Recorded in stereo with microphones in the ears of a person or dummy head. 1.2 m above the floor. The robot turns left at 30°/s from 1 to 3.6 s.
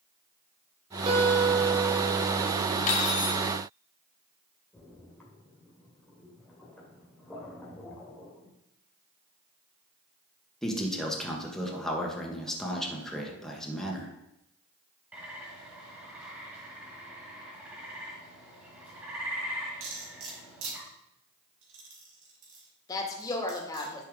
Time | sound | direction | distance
1.1 | a guitar | 30° right | 1.8 m
2.9 | cutlery clinking | 50° left (ahead or behind) | 2 m
4.7 | a splash | 5° left (ahead or behind) | 2.5 m
10.6 | a man speaking | 5° left (ahead or behind) | 1.6 m
15.1 | a bird | 5° right (ahead or behind) | 1.3 m
19.8 | cutlery clinking | 80° right | 4 m
22.9 | a woman speaking | 20° left (ahead or behind) | 2 m